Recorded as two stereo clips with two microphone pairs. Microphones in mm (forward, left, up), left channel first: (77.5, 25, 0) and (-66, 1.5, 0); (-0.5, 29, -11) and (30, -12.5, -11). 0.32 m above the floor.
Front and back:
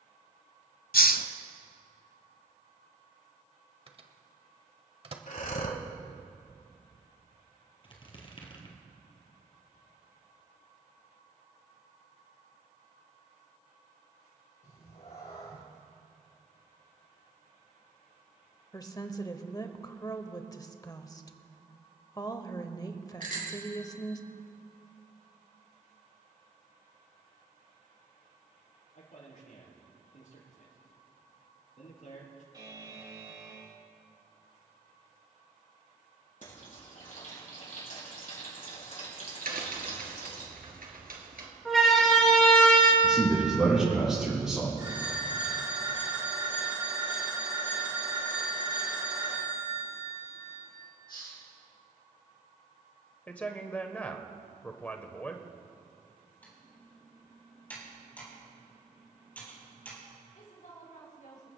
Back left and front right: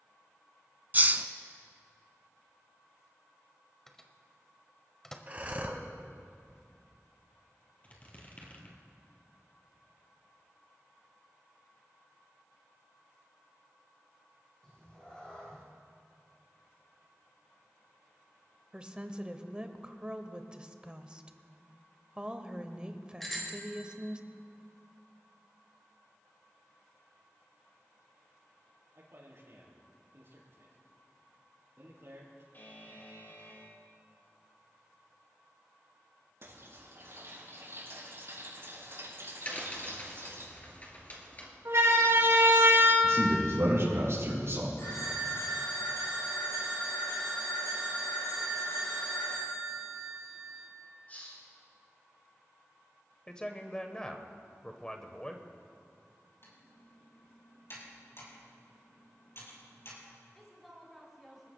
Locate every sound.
0.9 s a hiss: straight ahead, 0.7 m
3.9 s a microwave: 160° right, 1.0 m
5.3 s breathing: straight ahead, 1.3 m
7.8 s a squeak: 65° left, 2 m
14.6 s a cat meowing: 55° left, 3.5 m
18.7 s a woman speaking: 5° right, 0.9 m
23.2 s a bicycle bell: 150° right, 3.5 m
28.9 s a man speaking: 15° right, 5.5 m
32.5 s a buzzer: 140° left, 1.9 m
36.4 s frying: 20° right, 5 m
39.5 s a crack: 175° right, 2.5 m
41.6 s a siren: 80° right, 5 m; by 42.9 s 70° right, 3.5 m
43.0 s a man speaking: 85° right, 4.5 m
44.8 s a phone ringing: 135° left, 6 m
51.1 s a hiss: 65° left, 4.5 m
53.3 s a man speaking: 75° left, 1.1 m
56.4 s typing on a keyboard: 90° left, 5.5 m
60.4 s a woman speaking: 35° left, 6 m